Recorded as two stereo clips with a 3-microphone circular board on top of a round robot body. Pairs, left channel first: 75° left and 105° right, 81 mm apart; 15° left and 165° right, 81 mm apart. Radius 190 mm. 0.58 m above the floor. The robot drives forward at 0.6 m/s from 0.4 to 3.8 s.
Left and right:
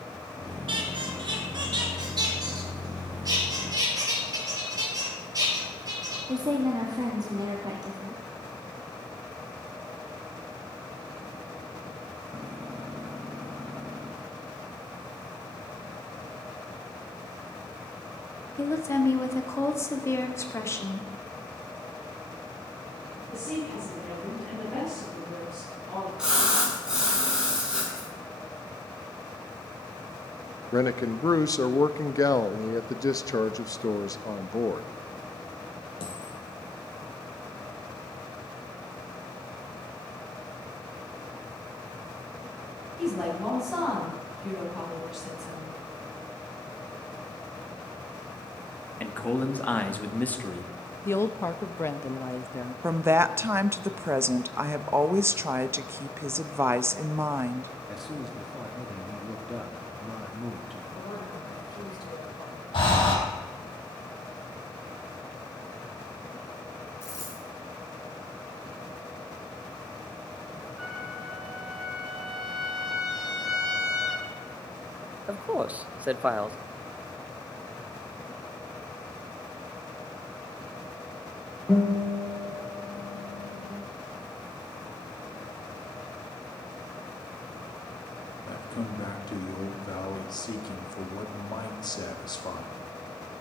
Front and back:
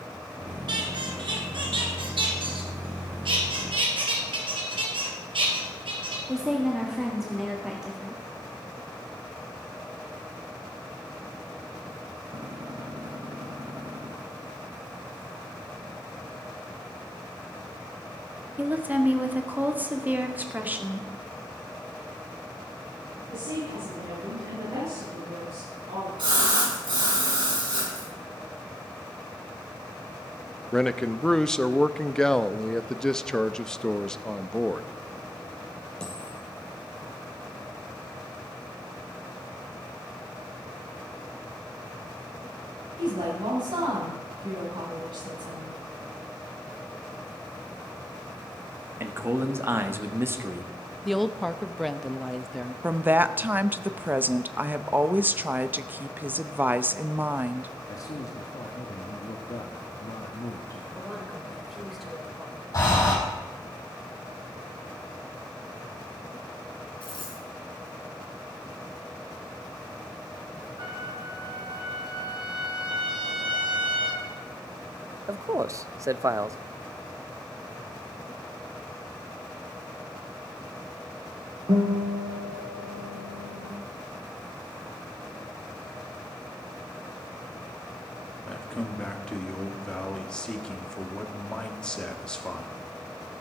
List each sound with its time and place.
0.7 s a squeak: 130° right, 2 m; by 6.2 s 155° right, 3.5 m
6.3 s a woman speaking: 80° right, 2 m
12.3 s a gunshot: 165° left, 4 m
18.6 s a woman speaking: 130° left, 2 m
23.3 s a woman speaking: 160° left, 8.5 m
26.2 s a splash: 175° left, 8.5 m
30.7 s a man speaking: 95° left, 0.9 m
36.0 s a dropped coin: 95° left, 2.5 m
43.0 s a woman speaking: 170° left, 7 m
49.0 s a man speaking: 140° left, 1.7 m
51.0 s a woman speaking: 105° left, 1.1 m
52.8 s a woman speaking: 120° right, 0.9 m
57.9 s a man speaking: 20° right, 1.6 m
61.0 s a woman speaking: 110° left, 4 m
62.7 s breathing: 65° left, 5 m
67.0 s a dropped coin: 25° left, 0.5 m
70.8 s a trumpet: 170° left, 3 m
75.3 s a man speaking: 165° right, 0.7 m
81.7 s a guitar: 170° left, 3.5 m
88.5 s a man speaking: 95° left, 2 m